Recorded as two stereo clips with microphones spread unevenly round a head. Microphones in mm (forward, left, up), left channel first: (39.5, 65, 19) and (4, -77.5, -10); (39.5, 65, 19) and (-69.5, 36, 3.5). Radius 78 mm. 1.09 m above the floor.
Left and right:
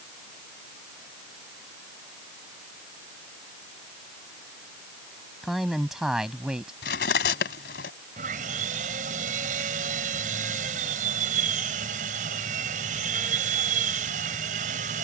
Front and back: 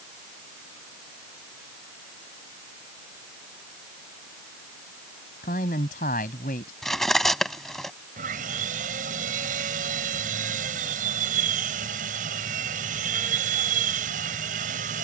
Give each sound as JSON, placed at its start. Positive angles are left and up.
{"t": 5.4, "sound": "a man speaking", "azimuth_deg": -15}
{"t": 6.8, "sound": "cutlery clinking", "azimuth_deg": 100}
{"t": 8.2, "sound": "sawing", "azimuth_deg": -150}